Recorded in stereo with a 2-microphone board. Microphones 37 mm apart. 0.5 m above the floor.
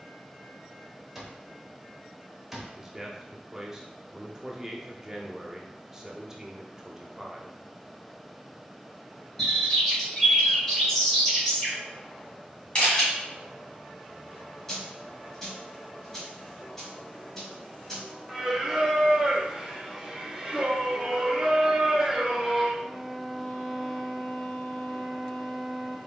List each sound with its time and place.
1.1 s an alarm clock: 5° right (ahead or behind), 0.9 m
2.8 s a man speaking: 15° right (ahead or behind), 0.7 m
9.4 s a bird: 15° left (ahead or behind), 2 m
12.8 s a camera shutter: 30° left (ahead or behind), 2 m
14.7 s a dropped coin: 10° left (ahead or behind), 1.6 m
18.3 s singing: 15° right (ahead or behind), 0.8 m
22.8 s a violin: 15° left (ahead or behind), 0.8 m